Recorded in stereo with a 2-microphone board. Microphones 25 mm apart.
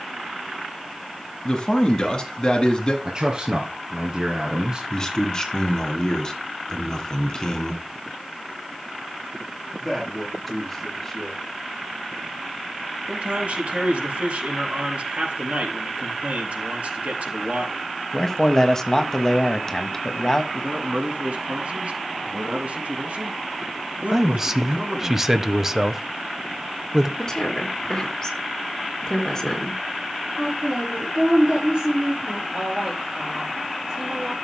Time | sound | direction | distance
1.4 | a man speaking | 25° left (ahead or behind) | 1.8 m
3.0 | a man speaking | 30° right (ahead or behind) | 2 m
4.9 | a man speaking | 30° left (ahead or behind) | 2.5 m
9.8 | a man speaking | 5° left (ahead or behind) | 6 m
13.1 | a man speaking | 65° right (ahead or behind) | 4.5 m
18.1 | a man speaking | 20° left (ahead or behind) | 1.5 m
20.5 | a man speaking | 65° right (ahead or behind) | 3.5 m
24.1 | a man speaking | 15° right (ahead or behind) | 1.0 m
27.2 | a woman speaking | 25° left (ahead or behind) | 3 m
30.4 | a woman speaking | 30° right (ahead or behind) | 5.5 m
32.5 | a woman speaking | 15° right (ahead or behind) | 9 m